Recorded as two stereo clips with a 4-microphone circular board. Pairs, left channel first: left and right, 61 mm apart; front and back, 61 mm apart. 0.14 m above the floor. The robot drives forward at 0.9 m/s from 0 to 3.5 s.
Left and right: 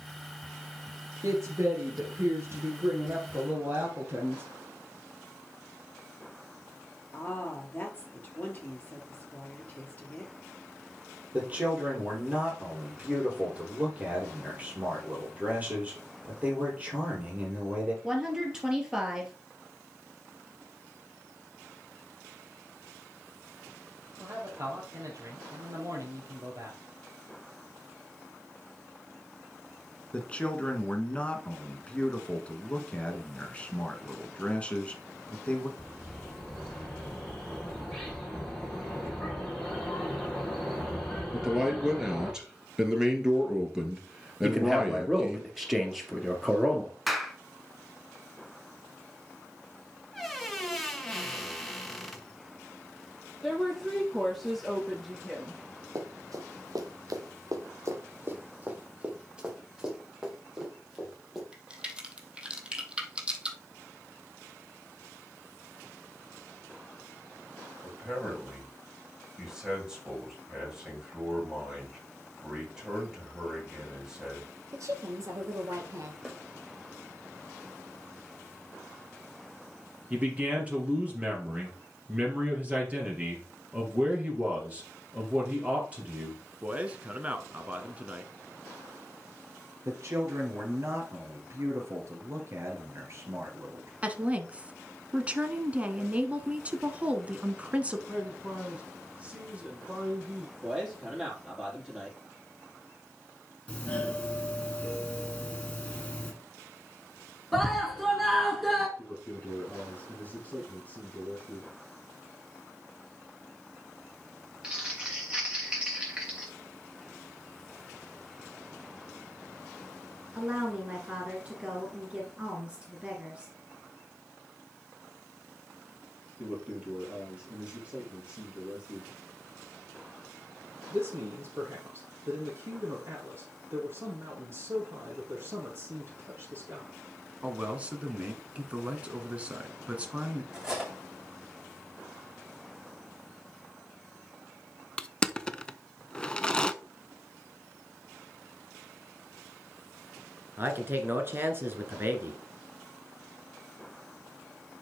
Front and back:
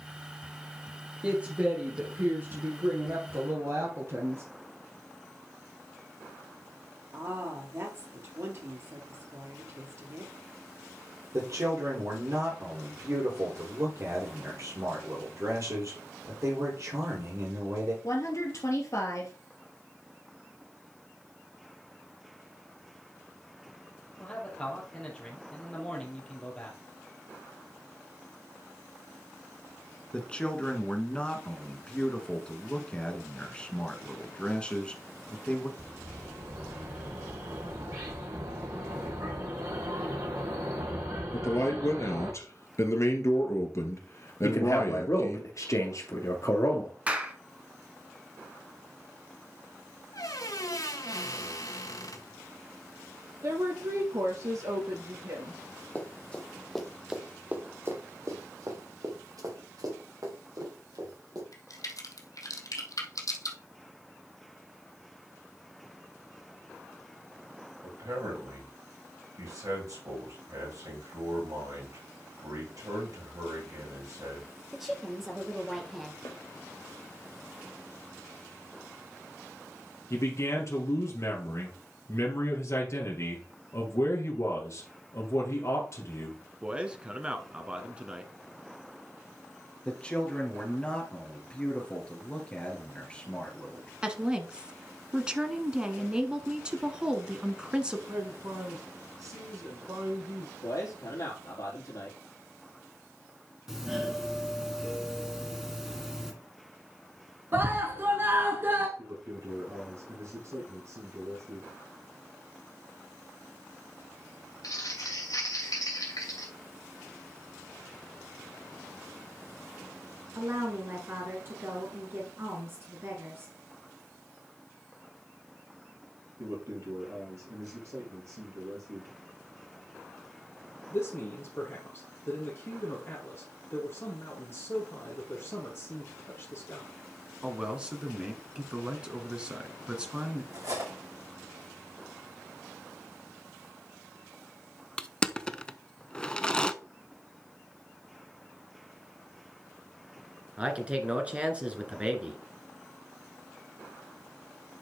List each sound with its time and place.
1.2 s a woman speaking: 110° right, 2 m; by 4.4 s 150° right, 3 m
7.1 s a woman speaking: 150° left, 2.5 m
11.3 s a man speaking: 155° right, 4.5 m
18.0 s a woman speaking: 10° right, 2.5 m
24.2 s a man speaking: 75° right, 3 m
30.1 s a man speaking: 50° left, 1.3 m
35.8 s a bird: 175° left, 3 m
41.3 s a man speaking: 15° right, 2 m
44.4 s a man speaking: 5° right, 2.5 m
47.1 s a clap: 175° right, 1.5 m
50.1 s a squeak: 5° left, 1.5 m
53.4 s a woman speaking: straight behind, 6 m
56.0 s running footsteps: 65° right, 2.5 m; by 61.4 s straight behind, 5 m
61.5 s a crack: 15° right, 1.5 m
67.8 s a man speaking: 170° right, 7 m
74.7 s a woman speaking: 95° right, 3 m
76.2 s a snare drum: 5° left, 3 m
80.1 s a man speaking: 25° right, 3 m
86.6 s a man speaking: 125° right, 1.1 m
89.8 s a man speaking: 70° right, 3 m
94.0 s a woman speaking: 125° right, 1.1 m
98.1 s a man speaking: 160° right, 5.5 m
100.6 s a man speaking: 15° right, 3.5 m
103.7 s a doorbell: 110° left, 2.0 m
107.5 s a scream: straight behind, 1.5 m
109.0 s a man speaking: 150° left, 5.5 m
114.6 s crumpling: 15° right, 2.5 m
120.3 s a woman speaking: 150° right, 1.8 m
126.4 s a man speaking: 155° right, 4 m
130.9 s a man speaking: 50° right, 4 m
137.4 s a man speaking: 125° right, 1.7 m
140.5 s cutlery clinking: 170° right, 7 m
145.0 s crushing: 45° left, 0.5 m
150.6 s a man speaking: 120° right, 1.7 m